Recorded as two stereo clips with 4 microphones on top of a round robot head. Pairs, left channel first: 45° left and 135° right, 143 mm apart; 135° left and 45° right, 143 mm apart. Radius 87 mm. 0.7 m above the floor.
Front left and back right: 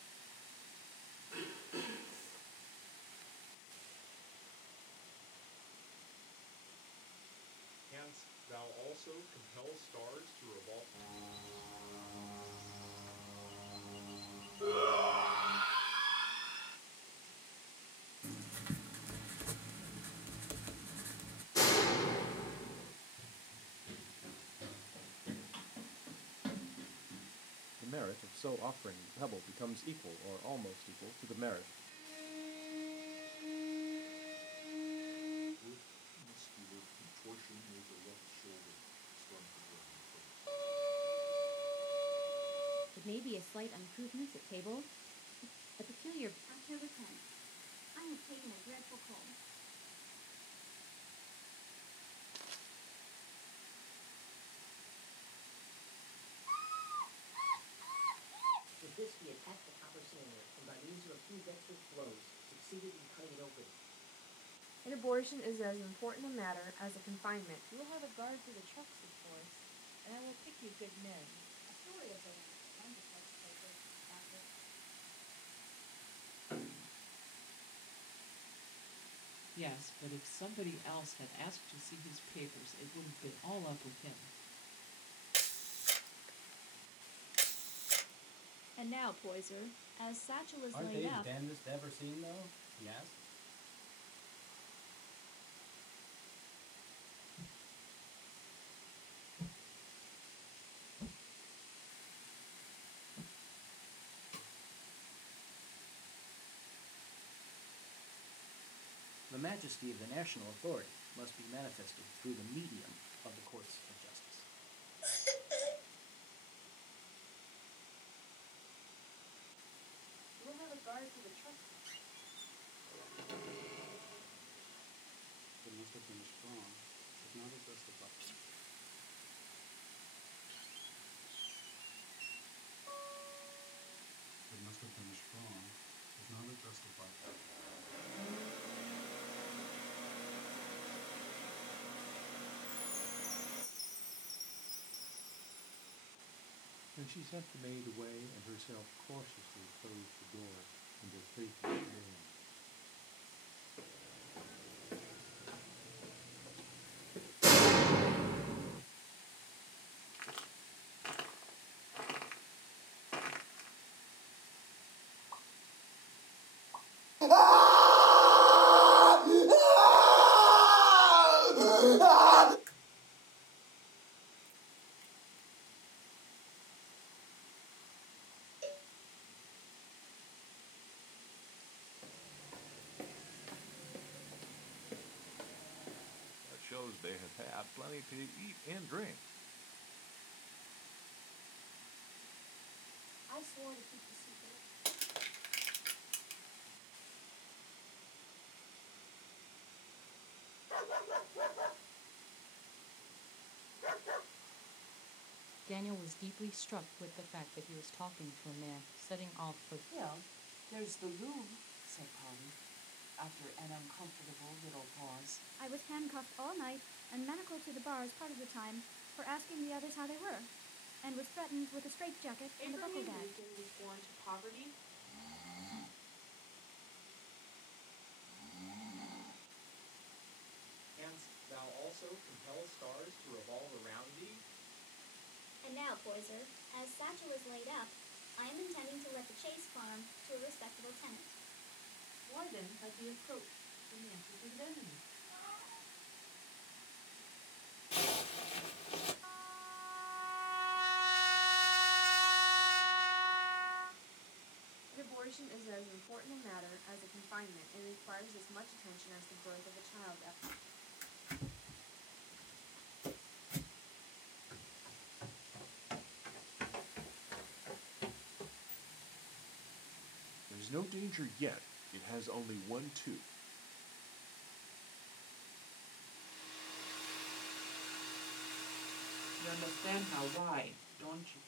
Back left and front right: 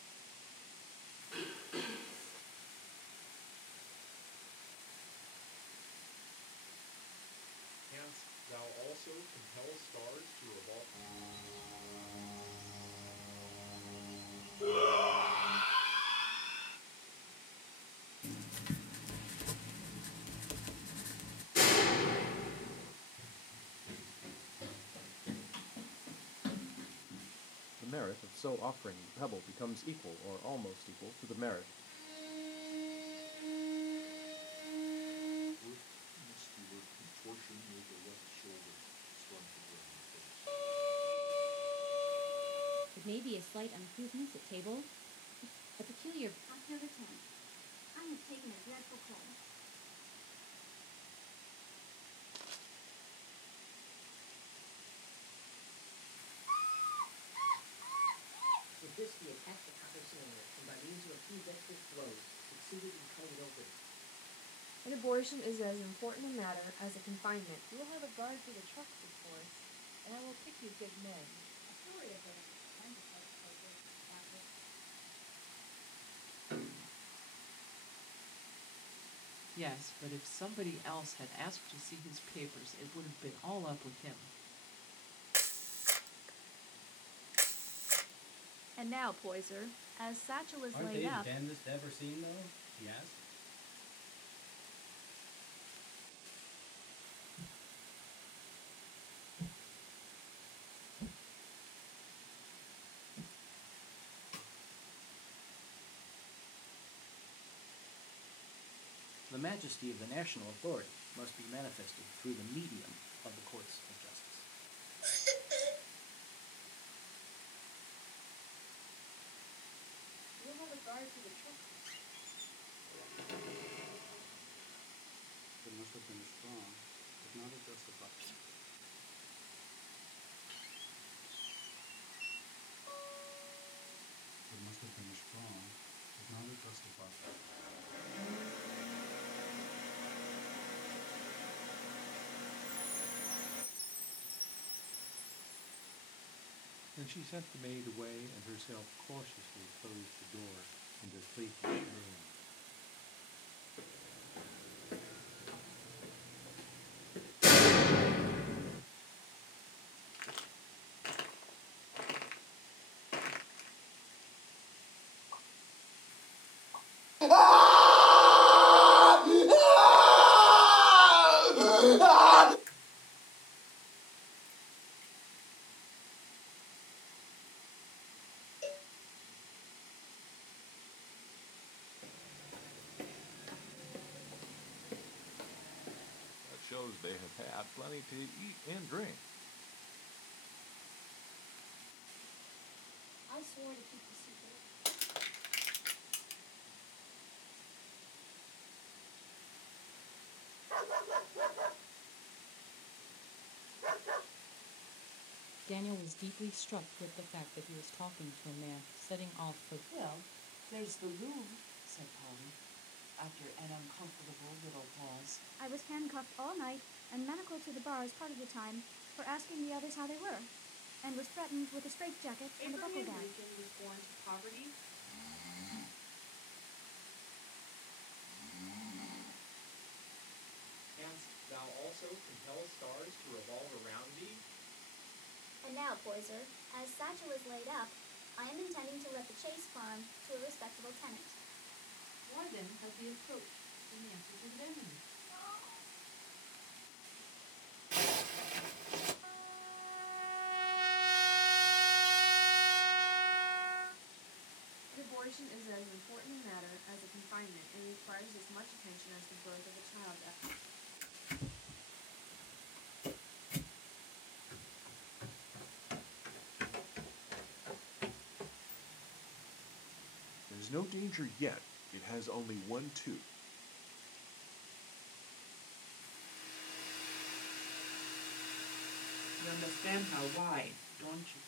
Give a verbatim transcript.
Canst thou also compel stars to revolve? The merit of so offering the pebble becomes equal, or almost equal, to the merit. Muscular contortion of the left shoulder starting to ground the face. It may be a slight uncouth at table. A peculiar... After the pen, I have taken a dreadful cold. With this, we attacked the copper cylinder, and by means of a few dexterous blows, succeeded in cutting it open. An abortion is as important a matter as a confinement. You will have a guard through the trucks, of course, and I will pick you good men. A story of them, and the text paper, after. Yes, but if somebody else had asked to see his papers, it would have been all up with him. And now, Poyser, as Satchel is laid out... Aren't they the damnedest ever seen, though? He asked. The majesty of the national authority must be manifested through the medium of the courts of justice. We'll have a guard for the truck. It must have been strong, but not just a button. It must have been strong, but not just a button. And she sent the maid away and herself cautiously closed the door and depleted the room. Shows they have had plenty to eat and drink. I swore to keep the secret. Daniel was deeply struck with the fact that he was talking to a man setting off for... Well, there's the Louvre, said Polly, after an uncomfortable little pause. I was handcuffed all night and manacled to the bars part of the time for asking the others how they were, and was threatened with a straitjacket and a buckle gag. Abraham Lincoln was born to poverty. Canst thou also compel stars to revolve around thee? And now, Poyser, as Satchel is laid up, I am intending to let the chase farm to a respectable tenant. Why then have we approached the answer to the enemy? Abortion is as important a matter as a confinement and requires as much attention as the birth of a child. There's no danger yet. It has only one tooth. You understand now why, don't you?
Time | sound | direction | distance
1.3 | throat clearing | 145° right | 1.2 m
7.9 | a man speaking | 140° left | 2 m
10.9 | a bird | 135° left | 2.5 m
14.6 | a shout | 170° left | 1.5 m
18.2 | writing | 150° left | 0.9 m
21.6 | a door slam | 110° left | 1.1 m
23.2 | running footsteps | 75° right | 0.9 m
27.8 | a man speaking | 175° right | 0.5 m
31.9 | a violin | 155° left | 3.5 m
35.6 | a man speaking | 170° left | 1.3 m
40.5 | a violin | 100° left | 0.6 m
43.0 | a woman speaking | 30° right | 0.6 m
46.5 | a woman speaking | 160° left | 1.8 m
52.4 | crushing | 90° right | 0.5 m
56.5 | a scream | 165° left | 3.5 m
58.8 | a man speaking | 155° left | 2 m
64.8 | a woman speaking | 115° left | 0.9 m
67.7 | a woman speaking | 90° right | 0.9 m
71.7 | a woman speaking | 155° left | 1.9 m
76.5 | a piano | 35° right | 0.5 m
79.6 | a woman speaking | 55° left | 0.9 m
85.3 | a camera shutter | 110° right | 0.9 m
88.8 | a woman speaking | 35° left | 0.6 m
90.7 | a man speaking | 150° left | 3.5 m
97.4 | a whoosh | 145° left | 3 m
104.3 | a snare drum | 95° left | 1.1 m
109.3 | a man speaking | 175° right | 0.9 m
115.0 | a baby crying | 35° right | 1.0 m
120.4 | a woman speaking | 140° left | 2.5 m
121.8 | a squeak | 160° left | 3 m
125.6 | a man speaking | 100° right | 0.8 m
128.2 | a guitar | 85° right | 0.8 m
130.5 | a squeak | 160° left | 1.7 m
132.9 | a guitar | 165° left | 1.9 m
134.5 | a man speaking | 130° left | 2.5 m
137.2 | a blender | 170° left | 2.5 m
142.6 | a chime | 70° left | 0.8 m
147.0 | a man speaking | 140° right | 0.7 m
151.6 | hammering | 130° left | 1.3 m
153.8 | footsteps | 120° left | 1.6 m
157.4 | a door slam | 155° left | 1.7 m
160.1 | a crack | 125° left | 1.3 m
165.3 | a pop | 130° left | 2.5 m
167.2 | a scream | 120° right | 0.7 m
172.7 | a crack | 155° left | 1.6 m
178.6 | a cowbell | 175° left | 1.3 m
182.0 | footsteps | 60° right | 1.3 m
186.4 | a man speaking | 165° left | 0.5 m
193.3 | a woman speaking | 150° left | 3.5 m
194.8 | crushing | straight behind | 1.5 m
200.7 | a dog barking | 5° right | 0.6 m
205.7 | a woman speaking | 125° left | 0.6 m
209.9 | a woman speaking | 70° right | 1.2 m
215.6 | a woman speaking | 80° right | 0.6 m
222.6 | a woman speaking | 140° left | 2.5 m
224.9 | snoring | 140° left | 1.7 m
231.0 | a man speaking | 155° left | 2 m
235.6 | a woman speaking | 15° left | 1.5 m
242.3 | a woman speaking | 145° left | 3 m
245.3 | a cat meowing | 160° right | 1.0 m
247.9 | a zipper | 5° right | 0.9 m
249.2 | a trumpet | 80° right | 1.3 m
254.9 | a woman speaking | 135° left | 1.6 m
260.4 | tearing paper | 155° left | 3 m
264.5 | running footsteps | 140° left | 2.0 m
268.7 | a hiss | 70° left | 0.9 m
270.5 | a man speaking | 175° right | 0.6 m
276.1 | a hair dryer | 130° left | 1.6 m
279.4 | a woman speaking | 160° left | 3.5 m